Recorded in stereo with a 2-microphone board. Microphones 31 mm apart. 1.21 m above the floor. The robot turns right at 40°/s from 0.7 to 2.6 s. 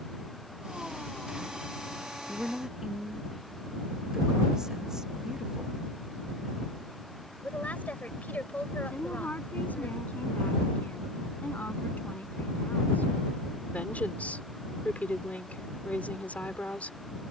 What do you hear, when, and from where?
2.3 s a woman speaking: 10° right (ahead or behind); by 5.8 s 20° right (ahead or behind)
7.4 s a woman speaking: 70° left (ahead or behind)
8.9 s a woman speaking: 75° left (ahead or behind)
13.7 s a woman speaking: 60° left (ahead or behind)